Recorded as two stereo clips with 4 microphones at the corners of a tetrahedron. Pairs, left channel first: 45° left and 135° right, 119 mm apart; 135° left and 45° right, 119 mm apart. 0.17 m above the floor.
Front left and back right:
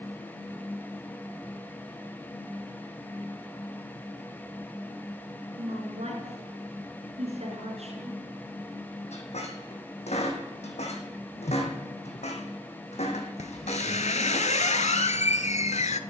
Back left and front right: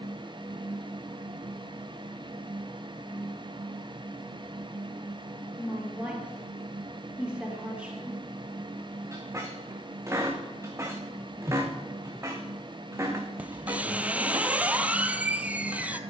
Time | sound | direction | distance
5.6 | a woman speaking | 125° right | 3.5 m
9.1 | a squeak | 20° left | 1.8 m
13.4 | a squeak | 35° left | 0.5 m